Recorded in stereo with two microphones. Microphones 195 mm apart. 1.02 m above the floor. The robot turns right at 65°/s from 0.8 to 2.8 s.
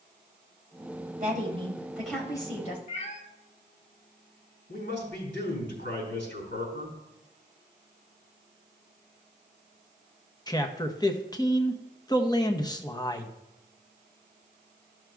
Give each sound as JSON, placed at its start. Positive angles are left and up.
{"t": 1.2, "sound": "a woman speaking", "azimuth_deg": -55, "distance_m": 5.0}
{"t": 2.9, "sound": "a cat meowing", "side_deg": 35, "distance_m": 1.6}
{"t": 4.7, "sound": "a man speaking", "side_deg": 75, "distance_m": 5.0}
{"t": 10.5, "sound": "a man speaking", "side_deg": 20, "distance_m": 0.8}